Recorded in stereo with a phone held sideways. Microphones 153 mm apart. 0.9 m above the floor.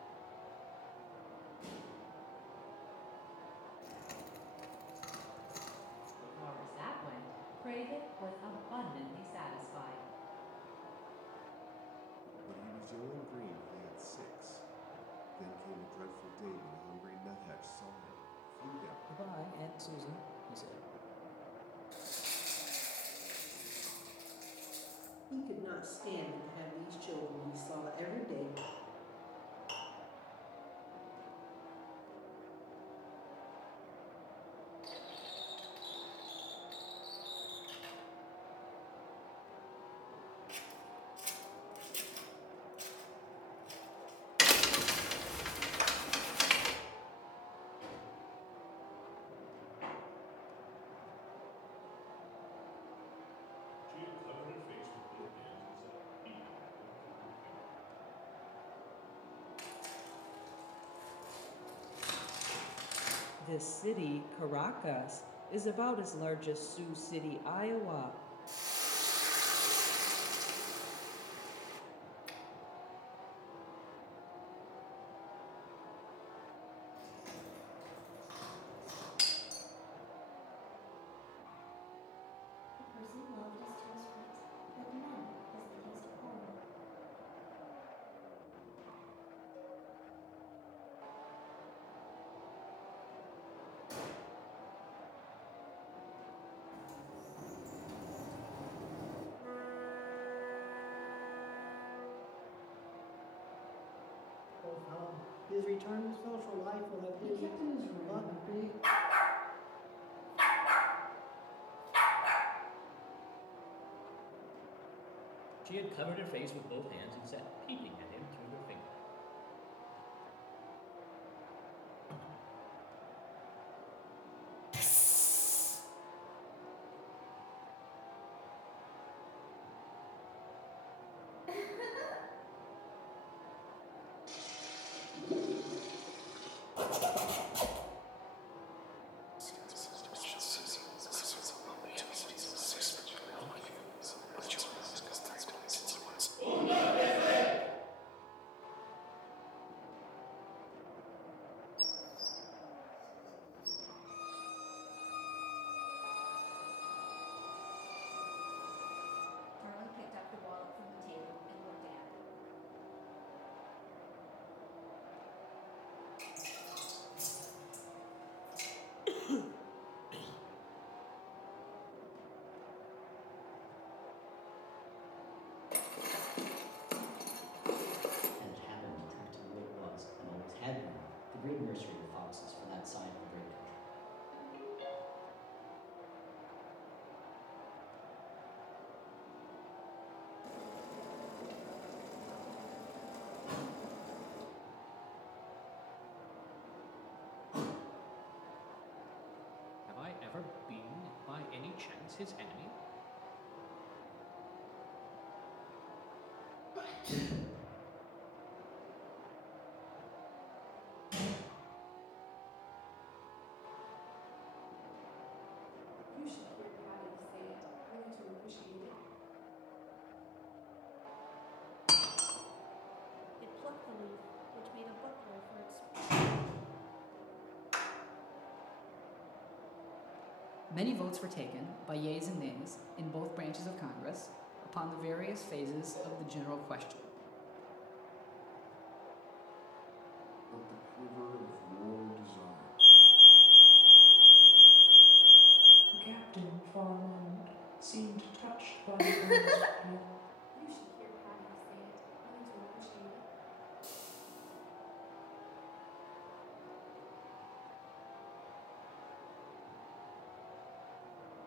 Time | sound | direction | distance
1.6 | an explosion | 70° right (ahead or behind) | 4 m
3.8 | chewing | 80° left | 0.8 m
6.2 | a woman speaking | 5° right (ahead or behind) | 1.0 m
12.5 | a man speaking | 15° right (ahead or behind) | 0.6 m
19.1 | a man speaking | 20° left (ahead or behind) | 0.6 m
21.9 | crumpling | 80° right | 3.5 m
25.3 | a woman speaking | 35° right (ahead or behind) | 2 m
28.6 | a clink | 75° right (ahead or behind) | 2.5 m
34.8 | cutlery clinking | 10° left (ahead or behind) | 1.3 m
40.5 | scissors | 55° right (ahead or behind) | 0.9 m
44.4 | a crack | centre (ahead or behind) | 0.8 m
45.8 | a clap | 50° right (ahead or behind) | 0.9 m
47.8 | a drawer | 75° right (ahead or behind) | 4 m
53.9 | a man speaking | 80° right | 2 m
59.6 | tearing paper | 25° left (ahead or behind) | 2 m
63.4 | a woman speaking | 45° left (ahead or behind) | 0.5 m
68.5 | frying | 25° right (ahead or behind) | 0.6 m
72.3 | a finger snap | 10° left (ahead or behind) | 1.3 m
77.0 | chewing | 15° right (ahead or behind) | 4 m
79.2 | breaking glass | 5° right (ahead or behind) | 2.5 m
82.8 | a woman speaking | 80° right | 4 m
89.5 | a cowbell | 15° left (ahead or behind) | 1.3 m
93.9 | a gunshot | 25° right (ahead or behind) | 1.7 m
96.7 | a sliding door | 25° right (ahead or behind) | 1.1 m
99.4 | a flute | 15° right (ahead or behind) | 0.8 m
104.6 | a man speaking | 5° left (ahead or behind) | 1.6 m
107.2 | a woman speaking | 45° right (ahead or behind) | 1.8 m
108.8 | a dog barking | 35° left (ahead or behind) | 1.7 m
115.7 | a man speaking | 75° left (ahead or behind) | 0.8 m
122.1 | a cupboard door | 10° right (ahead or behind) | 0.8 m
124.7 | a hiss | 40° left (ahead or behind) | 0.8 m
131.5 | a giggle | 10° left (ahead or behind) | 3.5 m
134.3 | a toilet flushing | 25° right (ahead or behind) | 1.2 m
136.8 | a zipper | 35° right (ahead or behind) | 1.0 m
139.4 | whispering | centre (ahead or behind) | 0.6 m
146.4 | a shout | 60° right (ahead or behind) | 1.1 m
151.8 | dishes clattering | 35° left (ahead or behind) | 1.4 m
154.1 | a violin | 45° right (ahead or behind) | 1.0 m
159.6 | a woman speaking | 55° right (ahead or behind) | 1.1 m
166.2 | dripping | 75° right (ahead or behind) | 4 m
169.1 | a cough | 45° left (ahead or behind) | 0.5 m
175.7 | dishes clattering | 75° left (ahead or behind) | 0.8 m
178.4 | a man speaking | 45° right (ahead or behind) | 2 m
184.3 | a ringtone | 70° right (ahead or behind) | 2.5 m
190.4 | boiling | 20° left (ahead or behind) | 1.3 m
193.5 | a thud | 65° right (ahead or behind) | 1.1 m
197.5 | a thud | 50° right (ahead or behind) | 2.5 m
199.9 | a man speaking | centre (ahead or behind) | 0.7 m
206.8 | a sneeze | 10° left (ahead or behind) | 0.8 m
211.1 | a gunshot | 65° right (ahead or behind) | 2.5 m
216.1 | a woman speaking | 50° right (ahead or behind) | 3 m
221.9 | breaking glass | 20° left (ahead or behind) | 0.6 m
223.4 | a woman speaking | 35° right (ahead or behind) | 0.7 m
225.9 | a door slam | 70° right (ahead or behind) | 4 m
227.7 | a clap | 40° right (ahead or behind) | 1.4 m
230.7 | a man speaking | centre (ahead or behind) | 0.8 m
235.9 | a cowbell | 85° right | 3 m
240.5 | a man speaking | 10° right (ahead or behind) | 1.3 m
242.8 | a fire alarm | 5° left (ahead or behind) | 1.8 m
245.9 | a woman speaking | 80° right | 4 m
249.0 | a giggle | 60° left (ahead or behind) | 0.6 m
250.5 | a woman speaking | 15° right (ahead or behind) | 1.9 m
253.8 | frying | 30° right (ahead or behind) | 1.8 m